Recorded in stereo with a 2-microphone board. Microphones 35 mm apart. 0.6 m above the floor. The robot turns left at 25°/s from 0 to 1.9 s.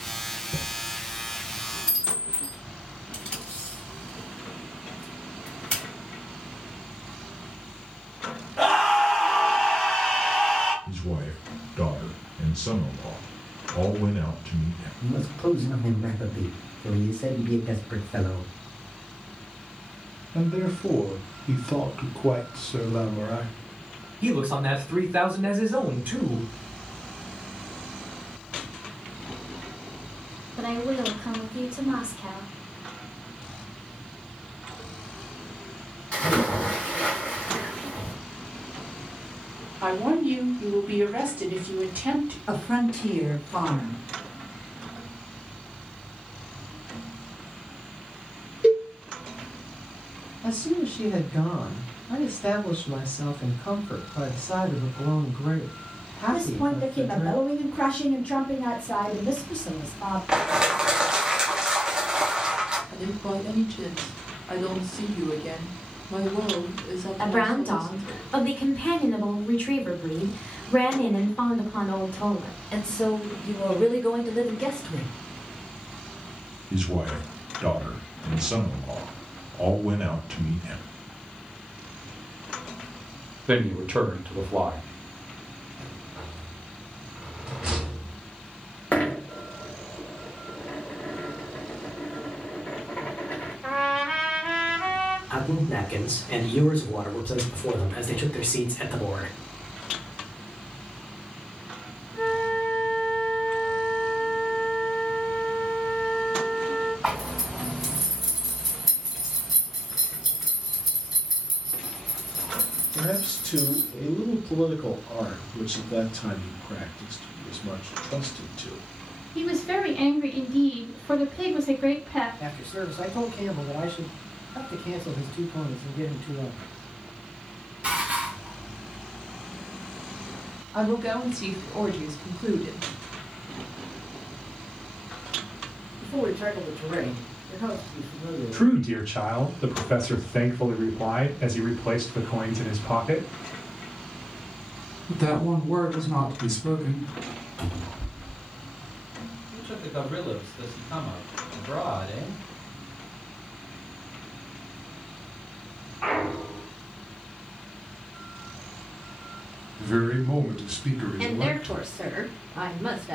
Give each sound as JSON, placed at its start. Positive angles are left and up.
{"t": 0.5, "sound": "a chime", "side_deg": 40, "distance_m": 1.7}
{"t": 3.1, "sound": "tape being pulled", "side_deg": 35, "distance_m": 1.6}
{"t": 8.6, "sound": "a scream", "side_deg": 10, "distance_m": 1.0}
{"t": 10.8, "sound": "a man speaking", "side_deg": 20, "distance_m": 1.7}
{"t": 15.0, "sound": "a man speaking", "side_deg": 45, "distance_m": 1.3}
{"t": 20.3, "sound": "a man speaking", "side_deg": 20, "distance_m": 0.6}
{"t": 24.2, "sound": "a man speaking", "side_deg": -50, "distance_m": 1.1}
{"t": 30.6, "sound": "a woman speaking", "side_deg": -30, "distance_m": 0.8}
{"t": 36.1, "sound": "a splash", "side_deg": 40, "distance_m": 1.7}
{"t": 39.8, "sound": "a woman speaking", "side_deg": -55, "distance_m": 0.9}
{"t": 42.5, "sound": "a woman speaking", "side_deg": 25, "distance_m": 1.0}
{"t": 48.6, "sound": "a cowbell", "side_deg": -25, "distance_m": 0.8}
{"t": 50.4, "sound": "a woman speaking", "side_deg": 50, "distance_m": 1.6}
{"t": 56.3, "sound": "a woman speaking", "side_deg": 35, "distance_m": 1.6}
{"t": 60.3, "sound": "crushing", "side_deg": -20, "distance_m": 0.5}
{"t": 62.9, "sound": "a woman speaking", "side_deg": 5, "distance_m": 0.8}
{"t": 67.2, "sound": "a woman speaking", "side_deg": 55, "distance_m": 1.5}
{"t": 72.7, "sound": "a woman speaking", "side_deg": 20, "distance_m": 0.9}
{"t": 76.7, "sound": "a man speaking", "side_deg": -15, "distance_m": 0.6}
{"t": 83.5, "sound": "a man speaking", "side_deg": -40, "distance_m": 0.7}
{"t": 85.8, "sound": "a rattle", "side_deg": -15, "distance_m": 1.7}
{"t": 88.9, "sound": "a dropped coin", "side_deg": 45, "distance_m": 0.8}
{"t": 93.6, "sound": "a trumpet", "side_deg": 5, "distance_m": 1.2}
{"t": 95.3, "sound": "a man speaking", "side_deg": 45, "distance_m": 1.3}
{"t": 102.1, "sound": "a flute", "side_deg": 60, "distance_m": 1.5}
{"t": 107.0, "sound": "a zipper", "side_deg": -5, "distance_m": 1.3}
{"t": 113.0, "sound": "a man speaking", "side_deg": 30, "distance_m": 0.7}
{"t": 119.3, "sound": "a woman speaking", "side_deg": 10, "distance_m": 1.0}
{"t": 122.4, "sound": "a man speaking", "side_deg": 55, "distance_m": 1.5}
{"t": 127.8, "sound": "dishes clattering", "side_deg": -40, "distance_m": 0.8}
{"t": 130.7, "sound": "a woman speaking", "side_deg": -15, "distance_m": 0.7}
{"t": 136.0, "sound": "a man speaking", "side_deg": -45, "distance_m": 1.3}
{"t": 138.5, "sound": "a man speaking", "side_deg": 15, "distance_m": 1.3}
{"t": 145.1, "sound": "a woman speaking", "side_deg": 10, "distance_m": 0.8}
{"t": 147.6, "sound": "a cupboard door", "side_deg": 25, "distance_m": 1.1}
{"t": 149.5, "sound": "a man speaking", "side_deg": 45, "distance_m": 1.8}
{"t": 156.0, "sound": "a clunk", "side_deg": 15, "distance_m": 1.1}
{"t": 159.8, "sound": "a man speaking", "side_deg": -20, "distance_m": 0.7}
{"t": 161.2, "sound": "a woman speaking", "side_deg": -25, "distance_m": 0.6}